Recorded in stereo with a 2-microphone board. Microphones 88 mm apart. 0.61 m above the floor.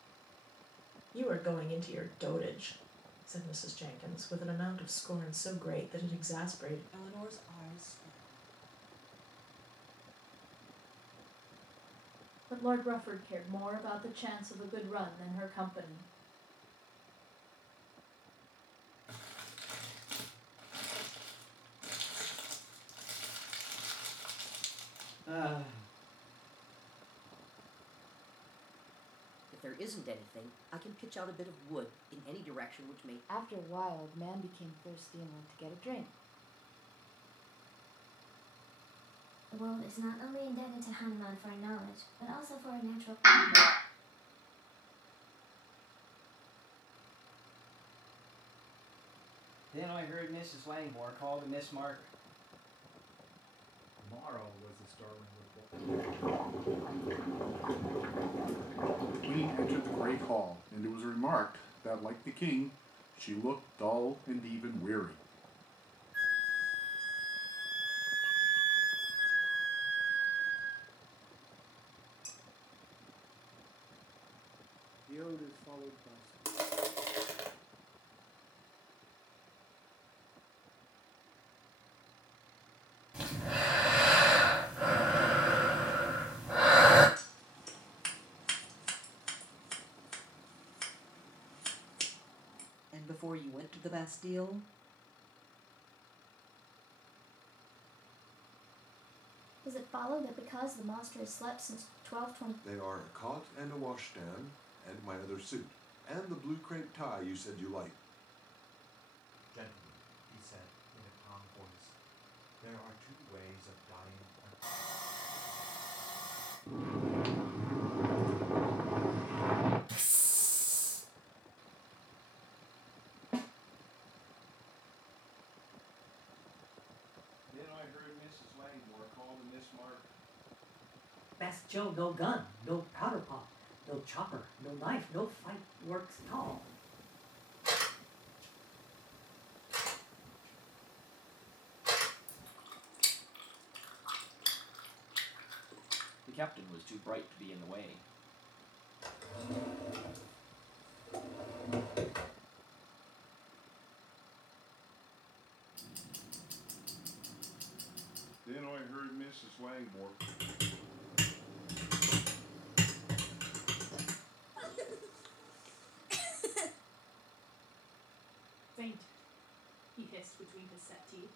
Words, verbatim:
You are going into your dotage, said Missus Jenkins, with an amount of scorn so great that it exasperated Eleanor's eyes. But Lord Rufford cared more about the chance of a good run than her company. Uh. If there isn't anything, I can pitch out a bit of wood in any direction which may... After a while, the man became thirsty and went to get a drink. The world is not only indebted to Hanuman for knowledge, but also for a natural... Then I heard Missus Langmore call to Miss Margaret. Tomorrow was the startling report. The Queen entered the great hall, and it was remarked that, like the king, she looked dull and even weary. The ode is followed by... And before you went to the Bastille? Does it follow that because the monster has slept since twelve twenty... They are a cot and a washstand, and my other suit, and the blue crepe tie you said you liked. Gentlemen, he said in a calm voice, there are two ways of dying. Then I heard Missus Langmore call to Miss Margaret. Bastille, no gun, no powder pop. No chopper, no knife, no fight works at all. The captain was too bright to be in the way. Then I heard Missus Langmore. Faint, he hissed between his set teeth.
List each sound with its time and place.
1.1 s a woman speaking: 15° left (ahead or behind), 1.0 m
6.9 s a woman speaking: 15° left (ahead or behind), 0.9 m
12.5 s a woman speaking: 60° right (ahead or behind), 1.5 m
19.1 s crumpling: 20° right (ahead or behind), 0.7 m
25.3 s laughter: 15° right (ahead or behind), 1.2 m
29.5 s a man speaking: 5° left (ahead or behind), 0.6 m
33.3 s a woman speaking: 20° left (ahead or behind), 0.7 m
39.5 s a woman speaking: 50° right (ahead or behind), 2 m
43.2 s a clap: 35° right (ahead or behind), 0.8 m
49.7 s a man speaking: 60° right (ahead or behind), 2.0 m
54.0 s a man speaking: 55° left (ahead or behind), 1.1 m
55.7 s boiling: 40° left (ahead or behind), 1.3 m
59.3 s a man speaking: 25° left (ahead or behind), 0.7 m
66.1 s a flute: 15° right (ahead or behind), 1.2 m
72.2 s dishes clattering: 45° right (ahead or behind), 1.3 m
75.1 s a man speaking: 5° right (ahead or behind), 0.5 m
76.5 s crushing: 35° right (ahead or behind), 0.6 m
83.1 s breathing: 15° right (ahead or behind), 1.4 m
87.2 s scissors: 10° left (ahead or behind), 1.1 m
92.9 s a woman speaking: 20° right (ahead or behind), 0.7 m
99.7 s a woman speaking: 30° right (ahead or behind), 0.6 m
102.6 s a man speaking: centre (ahead or behind), 0.9 m
109.5 s a man speaking: 50° right (ahead or behind), 2 m
114.6 s sawing: 60° left (ahead or behind), 1.0 m
116.7 s snoring: 20° right (ahead or behind), 0.6 m
119.9 s a hiss: 60° right (ahead or behind), 0.6 m
123.3 s a snare drum: 20° right (ahead or behind), 0.6 m
127.5 s a man speaking: 55° right (ahead or behind), 1.7 m
131.4 s a man speaking: 40° left (ahead or behind), 1.5 m
136.2 s a camera shutter: 55° right (ahead or behind), 2 m
142.3 s chewing: 65° left (ahead or behind), 0.9 m
146.3 s a man speaking: 20° left (ahead or behind), 0.7 m
149.0 s a drawer: 60° left (ahead or behind), 0.8 m
155.7 s ticking: 15° right (ahead or behind), 0.6 m
158.4 s a man speaking: 15° left (ahead or behind), 0.8 m
160.2 s typing on a keyboard: 40° right (ahead or behind), 1.4 m
164.6 s a cough: centre (ahead or behind), 0.6 m
168.8 s a woman speaking: 45° right (ahead or behind), 1.5 m